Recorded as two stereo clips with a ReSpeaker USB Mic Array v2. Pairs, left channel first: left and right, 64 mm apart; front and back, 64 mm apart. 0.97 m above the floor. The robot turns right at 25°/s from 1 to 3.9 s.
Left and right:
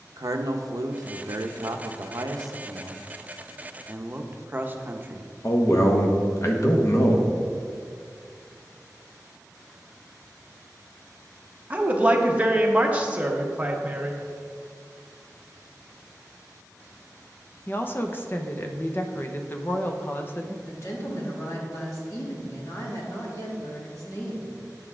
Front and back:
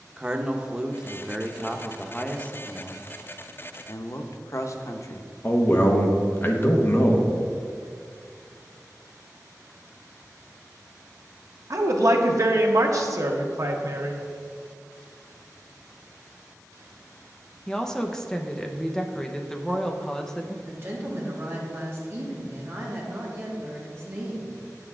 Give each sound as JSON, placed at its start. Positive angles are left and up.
{"t": 0.2, "sound": "a man speaking", "azimuth_deg": -105, "distance_m": 0.7}
{"t": 5.4, "sound": "a man speaking", "azimuth_deg": 50, "distance_m": 1.1}
{"t": 11.7, "sound": "a woman speaking", "azimuth_deg": -155, "distance_m": 1.1}
{"t": 17.7, "sound": "a woman speaking", "azimuth_deg": 75, "distance_m": 0.7}
{"t": 20.6, "sound": "a woman speaking", "azimuth_deg": 130, "distance_m": 1.9}